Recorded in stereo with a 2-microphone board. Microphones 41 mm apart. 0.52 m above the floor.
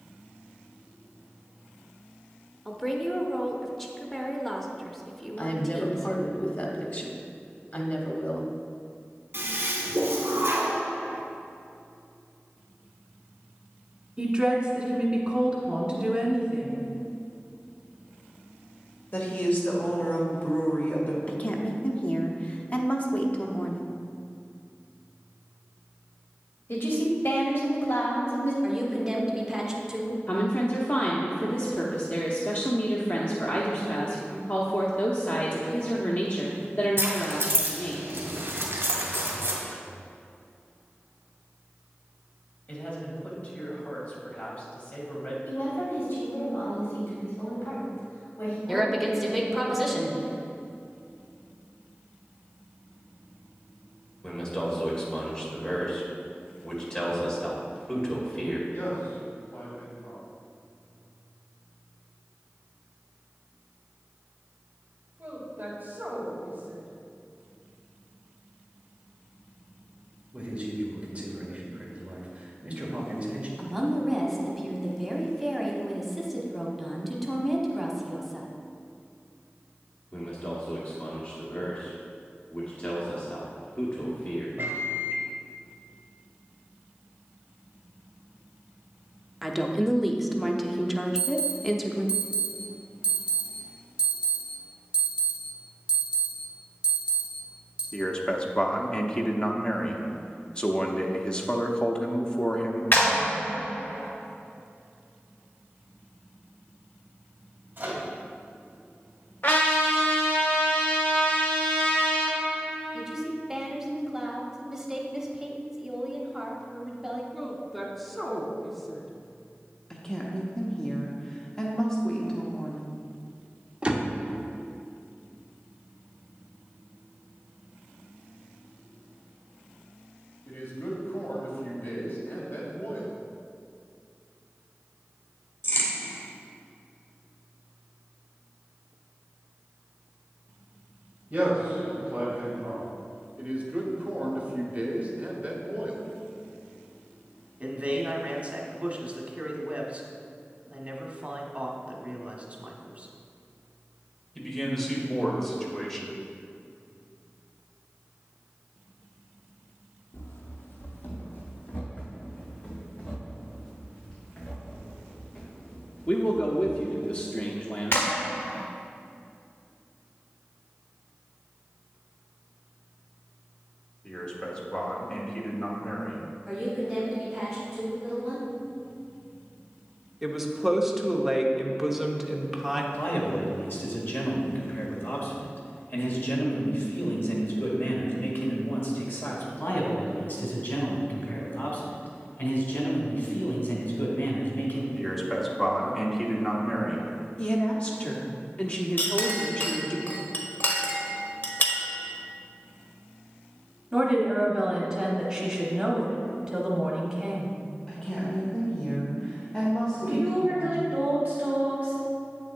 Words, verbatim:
I'll bring you a roll of chicoberry lozenges if you want. I am never parted with that picture. I never will. He dreads that he may be called upon to do anything. That he is the owner of a brewery of the... I can't make them here, and must wait till morning. Did you see banners in the clouds? Are you condemned to be patched too? Common friends are fine. For this purpose, there is special meet of friends for either spouse who can call forth those sides of his or her nature that are not allowed to be made. It has been put into your hearts, perhaps, to save a red... He went from his chamber of honesty to his own apartment, where he... You're up against a big proposition. We must also expunge the verse, which tells us how Pluto feared. Yes, why not? Well, that's so, he said. With his usual consideration for his wife, Mister Hawkins mentioned... Among the rest appeared the very fairy who had assisted Rhodon to torment Graciosa. We must also expunge the verse, which tells us how Pluto feared. I don't in the least mind taking charge of it, answered Winkle. The years passed by, and he did not marry. So one day his father called him before him. Did you see banners in the clouds and mistake Miss Peyton's Aeolian harp for a rebellion? Oh, that's so, he said. I can't leave them here, and must wait till morning. It is good corn a few days, and then boil. Yes, replied Pencroft. It is good corn a few days, and then boil. In vain I ransack the bushes that carry the webs, and I never find aught that realizes my hopes. He began to see more of the situation. We will go with you to this strange land. The years passed by, and he did not marry. Are you condemned to be patched too, little one? It was close to a lake embosomed in pine. Pliable, at least, is a gentleman compared with Obstinate, and his gentlemanly feelings and his good manners make him at once take sides. Pliable, at least, is a gentleman compared with Obstinate, and his gentlemanly feelings and his good manners make him... Years passed by, and he did not marry. He had asked her, and she had told him she would do. Nor did Arabella intend that she should know it until the morning came. I can't leave them here, and must leave. You were good dogs, dogs.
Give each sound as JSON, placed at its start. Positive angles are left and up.
{"t": 2.6, "sound": "a woman speaking", "side_deg": 10, "distance_m": 0.7}
{"t": 5.4, "sound": "a woman speaking", "side_deg": 40, "distance_m": 1.1}
{"t": 9.3, "sound": "a toilet flushing", "side_deg": -70, "distance_m": 1.6}
{"t": 14.2, "sound": "a woman speaking", "side_deg": -25, "distance_m": 1.3}
{"t": 19.1, "sound": "a woman speaking", "side_deg": 50, "distance_m": 1.6}
{"t": 21.3, "sound": "a woman speaking", "side_deg": 35, "distance_m": 0.8}
{"t": 26.7, "sound": "a woman speaking", "side_deg": 65, "distance_m": 1.9}
{"t": 28.6, "sound": "a woman speaking", "side_deg": -15, "distance_m": 1.4}
{"t": 30.3, "sound": "a woman speaking", "side_deg": 40, "distance_m": 0.8}
{"t": 37.0, "sound": "keys jangling", "side_deg": -70, "distance_m": 1.6}
{"t": 42.7, "sound": "a man speaking", "side_deg": 35, "distance_m": 2.0}
{"t": 45.5, "sound": "a woman speaking", "side_deg": 70, "distance_m": 2.5}
{"t": 48.7, "sound": "a woman speaking", "side_deg": 0, "distance_m": 1.3}
{"t": 54.2, "sound": "a man speaking", "side_deg": 20, "distance_m": 2.0}
{"t": 58.7, "sound": "a man speaking", "side_deg": 65, "distance_m": 3.0}
{"t": 65.2, "sound": "a woman speaking", "side_deg": -45, "distance_m": 2.5}
{"t": 70.3, "sound": "a man speaking", "side_deg": -35, "distance_m": 1.9}
{"t": 73.6, "sound": "a woman speaking", "side_deg": -5, "distance_m": 1.1}
{"t": 80.1, "sound": "a man speaking", "side_deg": 30, "distance_m": 1.2}
{"t": 84.6, "sound": "a microwave", "side_deg": -65, "distance_m": 1.3}
{"t": 89.4, "sound": "a woman speaking", "side_deg": 0, "distance_m": 0.6}
{"t": 91.2, "sound": "an alarm", "side_deg": -25, "distance_m": 1.4}
{"t": 97.9, "sound": "a man speaking", "side_deg": 20, "distance_m": 0.6}
{"t": 102.9, "sound": "a clap", "side_deg": 50, "distance_m": 1.9}
{"t": 107.8, "sound": "a microwave", "side_deg": -50, "distance_m": 2.5}
{"t": 109.4, "sound": "a trumpet", "side_deg": 55, "distance_m": 1.8}
{"t": 112.9, "sound": "a woman speaking", "side_deg": -15, "distance_m": 1.1}
{"t": 117.3, "sound": "a woman speaking", "side_deg": 0, "distance_m": 1.1}
{"t": 119.9, "sound": "a woman speaking", "side_deg": 15, "distance_m": 0.8}
{"t": 123.8, "sound": "a door slam", "side_deg": -25, "distance_m": 1.0}
{"t": 130.4, "sound": "a man speaking", "side_deg": 65, "distance_m": 2.0}
{"t": 135.6, "sound": "a crack", "side_deg": 65, "distance_m": 2.5}
{"t": 141.3, "sound": "a man speaking", "side_deg": -25, "distance_m": 2.5}
{"t": 143.4, "sound": "a man speaking", "side_deg": -35, "distance_m": 1.2}
{"t": 147.6, "sound": "a man speaking", "side_deg": -35, "distance_m": 1.2}
{"t": 154.3, "sound": "a man speaking", "side_deg": 10, "distance_m": 1.7}
{"t": 160.1, "sound": "running footsteps", "side_deg": 65, "distance_m": 1.0}
{"t": 166.1, "sound": "a man speaking", "side_deg": 25, "distance_m": 0.7}
{"t": 167.9, "sound": "a clap", "side_deg": 55, "distance_m": 1.4}
{"t": 174.0, "sound": "a man speaking", "side_deg": 25, "distance_m": 1.5}
{"t": 176.5, "sound": "a woman speaking", "side_deg": -5, "distance_m": 3.0}
{"t": 180.2, "sound": "a woman speaking", "side_deg": -10, "distance_m": 0.9}
{"t": 182.9, "sound": "a man speaking", "side_deg": 55, "distance_m": 1.7}
{"t": 189.6, "sound": "a man speaking", "side_deg": 50, "distance_m": 1.9}
{"t": 194.9, "sound": "a man speaking", "side_deg": 0, "distance_m": 1.3}
{"t": 197.4, "sound": "a woman speaking", "side_deg": 30, "distance_m": 1.0}
{"t": 199.0, "sound": "a clink", "side_deg": 45, "distance_m": 1.0}
{"t": 203.9, "sound": "a woman speaking", "side_deg": -20, "distance_m": 1.1}
{"t": 207.9, "sound": "a woman speaking", "side_deg": 15, "distance_m": 1.7}
{"t": 210.1, "sound": "a woman speaking", "side_deg": -50, "distance_m": 1.1}